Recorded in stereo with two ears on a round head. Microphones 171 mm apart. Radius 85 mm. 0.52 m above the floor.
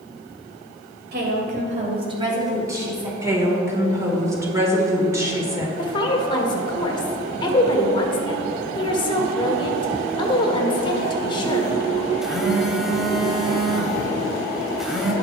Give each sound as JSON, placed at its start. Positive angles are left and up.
{"t": 1.1, "sound": "a woman speaking", "side_deg": -55, "distance_m": 2.0}
{"t": 3.2, "sound": "a woman speaking", "side_deg": -15, "distance_m": 2.0}
{"t": 5.8, "sound": "a woman speaking", "side_deg": 25, "distance_m": 1.7}
{"t": 12.2, "sound": "a phone buzzing", "side_deg": 0, "distance_m": 1.0}